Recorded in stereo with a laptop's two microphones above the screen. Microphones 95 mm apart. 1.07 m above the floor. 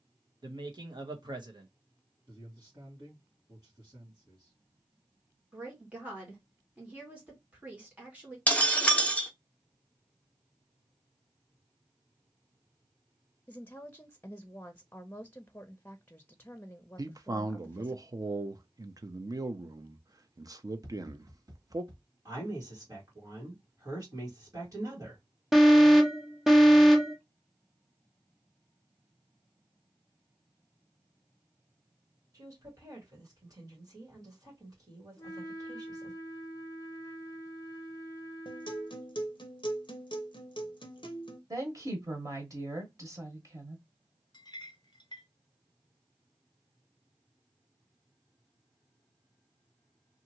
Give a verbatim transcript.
The making of a president. To the understanding or to the senses? Great God! And here was the priest actually... His intelligence and his wants are most important factors determining what... He found a little hole into the mealroom and slipped in. Oh. I may suspect one. Hearst may suspect another. She was prepared for this contingency, and a second key was as efficacious as... Then keep her, my dear, decided Kenneth.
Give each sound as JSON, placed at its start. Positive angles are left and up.
{"t": 0.4, "sound": "a man speaking", "side_deg": -55, "distance_m": 1.0}
{"t": 2.3, "sound": "a man speaking", "side_deg": -35, "distance_m": 1.5}
{"t": 5.5, "sound": "a woman speaking", "side_deg": -15, "distance_m": 1.5}
{"t": 8.5, "sound": "breaking glass", "side_deg": 15, "distance_m": 0.7}
{"t": 13.5, "sound": "a woman speaking", "side_deg": 20, "distance_m": 0.6}
{"t": 17.0, "sound": "a man speaking", "side_deg": -40, "distance_m": 0.5}
{"t": 20.8, "sound": "tapping", "side_deg": -40, "distance_m": 1.8}
{"t": 22.2, "sound": "a woman speaking", "side_deg": -35, "distance_m": 1.6}
{"t": 25.5, "sound": "an alarm", "side_deg": -5, "distance_m": 0.6}
{"t": 32.3, "sound": "a woman speaking", "side_deg": -40, "distance_m": 1.6}
{"t": 35.2, "sound": "a flute", "side_deg": 35, "distance_m": 1.1}
{"t": 38.5, "sound": "a guitar", "side_deg": 60, "distance_m": 0.6}
{"t": 41.5, "sound": "a woman speaking", "side_deg": -35, "distance_m": 1.1}
{"t": 44.3, "sound": "a clink", "side_deg": 50, "distance_m": 0.6}